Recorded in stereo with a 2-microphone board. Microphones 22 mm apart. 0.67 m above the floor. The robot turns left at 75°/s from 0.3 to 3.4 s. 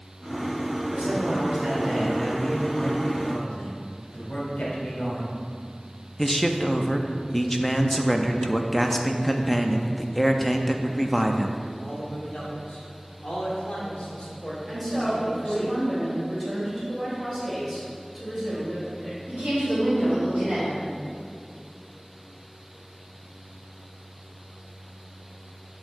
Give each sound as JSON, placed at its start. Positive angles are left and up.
{"t": 0.9, "sound": "a man speaking", "azimuth_deg": -95, "distance_m": 2.5}
{"t": 6.2, "sound": "a man speaking", "side_deg": 15, "distance_m": 0.5}
{"t": 11.8, "sound": "a man speaking", "side_deg": 60, "distance_m": 1.9}
{"t": 14.7, "sound": "a woman speaking", "side_deg": -10, "distance_m": 2.5}
{"t": 19.3, "sound": "a woman speaking", "side_deg": -60, "distance_m": 3.0}